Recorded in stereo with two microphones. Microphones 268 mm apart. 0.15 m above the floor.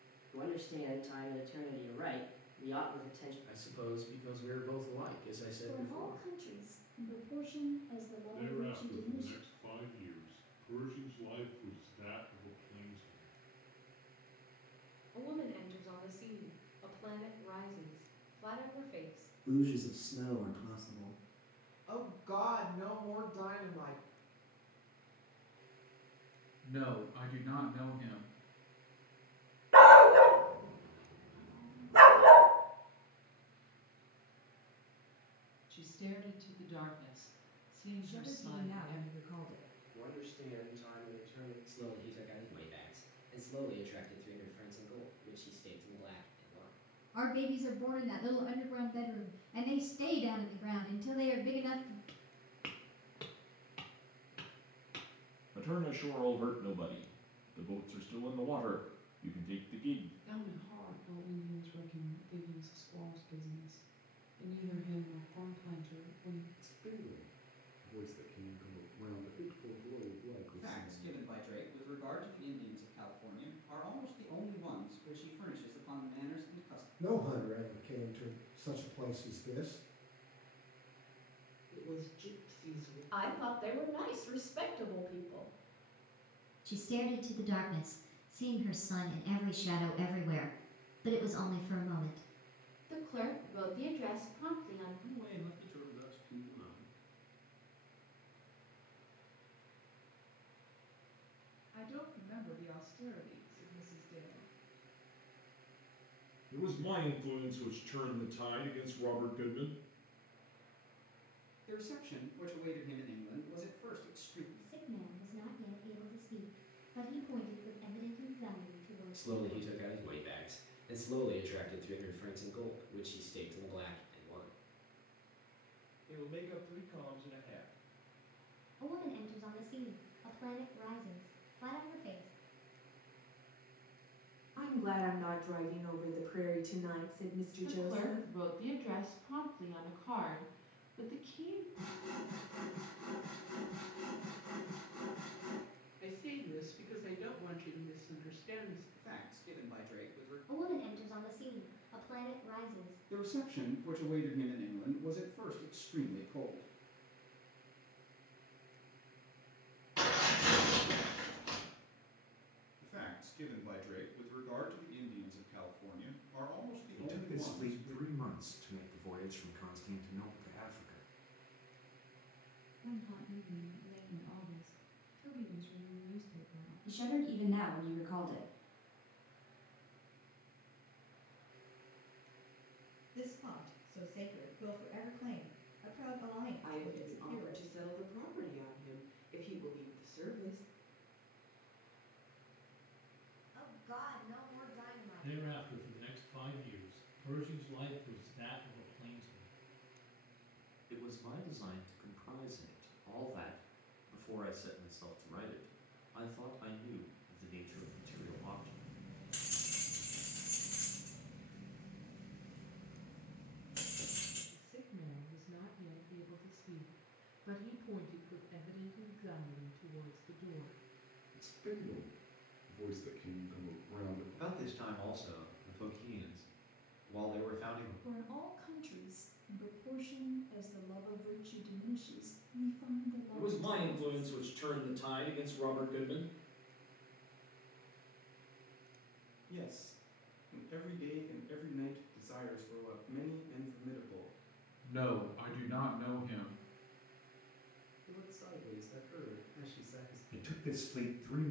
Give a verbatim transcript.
To understand time and eternity aright, we ought with attention. I suppose because we are both alike, as I said For before. For in all countries, in proportion as the level of nation diminishes. For the next five years, Pershing's life was that of a plainsman. A woman enters on the scene. A planet rises. Flat on her face. Luges of snow are possible. Oh God, no more dynamite. No, I do not know him. She stared into the darkness, seeing her son now when he recalled it. To understand time and eternity. Slowly he took out his money bags, and slowly attracted three hundred francs in gold, which he staked in black and white. Our babies are born in that little underground bedroom, and they stay down in the ground until they are big enough to... A turn ashore will hurt nobody. The boats are still in the water. You can take the gig. Down at heart, all Indians reckon digging's a squaw's business. And neither him nor Corn Planter when he... Bingo! A voice that came from around the fateful globe like was Facts saying, given by Drake with regard to the Indians of California are almost the only ones which he furnishes upon the manners and customs. No hunter ever came to such a place as this. It was gypsies. I thought they were nice, respectable people. She stared into the darkness, seeing her son in every shadow everywhere. But it was only for a moment. The clerk wrote the address promptly on... Come away and let the turtle doves coo alone. I don't remember the austerities of Missus Dale. It was my influence which turned the tide against Robert Goodman. The reception which awaited him in England was at first extreme. The sick man was not yet able to speak, but he pointed with evident anxiety towards... Slowly he took out his money bags, and slowly attracted three hundred francs in gold, which he staked in black and white. It will make up three columns and a half. A woman enters on the scene. A planet rises, flat on her face. I'm glad I'm not driving over the prairie tonight, said Mister Joseph. The clerk wrote the address promptly on a card with the key. I say this because I don't want you to misunderstand facts given by Drake with... A woman enters on the scene. A planet rises. The reception which awaited him in England was at first extremely cold. The facts given by Drake with regard to the Indians of California are almost the only ones... It took his fleet three months to make the voyage from Constantinople to Africa. One hot evening, late in August, Toby was reading the newspaper. He shuddered even now when he recalled it. This spot, so sacred, will forever claim a proud alliance I have with even its offered to settle the property on him if he will leave the service. Oh God, no more dynamite. Thereafter, for the next five years, Pershing's life was that of a plainsman. It was my design to comprise in it all that, before I set myself to write it, I thought I knew of the nature of material object. The sick man was not yet able to speak, but he pointed with evident anxiety towards the door. It's Bingo! A voice that came from around... About this time also, the Phocaeans, while they were founding... For in all countries, in proportion as the love of virtue diminishes, we find the love... It was my influence which turned the tide against Robert Goodman. Yes, and every day and every night desires grow up, many and formidable. No, I do not know him. He looked sideways at her as she sat his... It took this fleet three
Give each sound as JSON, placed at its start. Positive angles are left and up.
{"t": 0.3, "sound": "a man speaking", "side_deg": 20, "distance_m": 1.1}
{"t": 3.5, "sound": "a man speaking", "side_deg": 30, "distance_m": 1.4}
{"t": 5.7, "sound": "a woman speaking", "side_deg": 15, "distance_m": 2.0}
{"t": 8.3, "sound": "a man speaking", "side_deg": 25, "distance_m": 2.0}
{"t": 15.1, "sound": "a woman speaking", "side_deg": 25, "distance_m": 1.6}
{"t": 19.4, "sound": "a man speaking", "side_deg": 20, "distance_m": 1.9}
{"t": 21.9, "sound": "a woman speaking", "side_deg": 5, "distance_m": 1.9}
{"t": 26.6, "sound": "a man speaking", "side_deg": -20, "distance_m": 1.6}
{"t": 29.7, "sound": "a dog barking", "side_deg": -75, "distance_m": 0.5}
{"t": 35.7, "sound": "a woman speaking", "side_deg": 20, "distance_m": 1.2}
{"t": 38.0, "sound": "a woman speaking", "side_deg": 20, "distance_m": 1.9}
{"t": 39.9, "sound": "a man speaking", "side_deg": 0, "distance_m": 1.7}
{"t": 41.7, "sound": "a man speaking", "side_deg": 25, "distance_m": 1.6}
{"t": 47.1, "sound": "a woman speaking", "side_deg": -15, "distance_m": 1.4}
{"t": 52.1, "sound": "footsteps", "side_deg": -30, "distance_m": 0.8}
{"t": 55.5, "sound": "a man speaking", "side_deg": -10, "distance_m": 1.1}
{"t": 60.2, "sound": "a woman speaking", "side_deg": -25, "distance_m": 1.5}
{"t": 66.5, "sound": "a man speaking", "side_deg": 10, "distance_m": 1.5}
{"t": 70.5, "sound": "a man speaking", "side_deg": -20, "distance_m": 1.2}
{"t": 77.0, "sound": "a man speaking", "side_deg": -25, "distance_m": 1.6}
{"t": 81.7, "sound": "a woman speaking", "side_deg": 25, "distance_m": 1.6}
{"t": 83.1, "sound": "a woman speaking", "side_deg": 0, "distance_m": 1.9}
{"t": 86.7, "sound": "a woman speaking", "side_deg": 20, "distance_m": 1.8}
{"t": 92.9, "sound": "a woman speaking", "side_deg": 35, "distance_m": 1.7}
{"t": 95.0, "sound": "a man speaking", "side_deg": 0, "distance_m": 1.6}
{"t": 101.7, "sound": "a woman speaking", "side_deg": -20, "distance_m": 1.9}
{"t": 106.5, "sound": "a man speaking", "side_deg": -35, "distance_m": 1.7}
{"t": 111.7, "sound": "a man speaking", "side_deg": -35, "distance_m": 1.2}
{"t": 114.5, "sound": "a woman speaking", "side_deg": 35, "distance_m": 1.9}
{"t": 119.1, "sound": "a man speaking", "side_deg": 20, "distance_m": 1.2}
{"t": 126.1, "sound": "a man speaking", "side_deg": 25, "distance_m": 2.0}
{"t": 128.8, "sound": "a woman speaking", "side_deg": -5, "distance_m": 1.0}
{"t": 134.6, "sound": "a woman speaking", "side_deg": -15, "distance_m": 1.4}
{"t": 137.6, "sound": "a woman speaking", "side_deg": -5, "distance_m": 1.2}
{"t": 141.8, "sound": "sawing", "side_deg": 5, "distance_m": 0.9}
{"t": 146.0, "sound": "a woman speaking", "side_deg": 35, "distance_m": 1.3}
{"t": 148.9, "sound": "a man speaking", "side_deg": -15, "distance_m": 1.4}
{"t": 150.5, "sound": "a woman speaking", "side_deg": 15, "distance_m": 1.5}
{"t": 153.1, "sound": "a man speaking", "side_deg": -20, "distance_m": 1.7}
{"t": 160.0, "sound": "tearing paper", "side_deg": -15, "distance_m": 2.0}
{"t": 162.8, "sound": "a man speaking", "side_deg": -35, "distance_m": 1.2}
{"t": 167.0, "sound": "a man speaking", "side_deg": 15, "distance_m": 1.0}
{"t": 172.8, "sound": "a woman speaking", "side_deg": -30, "distance_m": 1.5}
{"t": 176.8, "sound": "a woman speaking", "side_deg": 20, "distance_m": 1.1}
{"t": 183.2, "sound": "a woman speaking", "side_deg": -25, "distance_m": 1.1}
{"t": 186.6, "sound": "a woman speaking", "side_deg": -30, "distance_m": 1.3}
{"t": 193.5, "sound": "a woman speaking", "side_deg": -40, "distance_m": 1.7}
{"t": 195.2, "sound": "a man speaking", "side_deg": -30, "distance_m": 1.5}
{"t": 200.9, "sound": "a man speaking", "side_deg": -10, "distance_m": 1.0}
{"t": 207.7, "sound": "keys jangling", "side_deg": 45, "distance_m": 1.4}
{"t": 214.5, "sound": "a woman speaking", "side_deg": -40, "distance_m": 1.4}
{"t": 221.3, "sound": "a man speaking", "side_deg": 35, "distance_m": 1.5}
{"t": 224.3, "sound": "a man speaking", "side_deg": 0, "distance_m": 1.6}
{"t": 228.0, "sound": "a woman speaking", "side_deg": 0, "distance_m": 1.2}
{"t": 233.3, "sound": "a man speaking", "side_deg": 20, "distance_m": 1.6}
{"t": 239.5, "sound": "a man speaking", "side_deg": 5, "distance_m": 1.8}
{"t": 244.8, "sound": "a man speaking", "side_deg": 35, "distance_m": 1.2}
{"t": 248.1, "sound": "a man speaking", "side_deg": 20, "distance_m": 1.2}
{"t": 250.3, "sound": "a man speaking", "side_deg": 30, "distance_m": 1.8}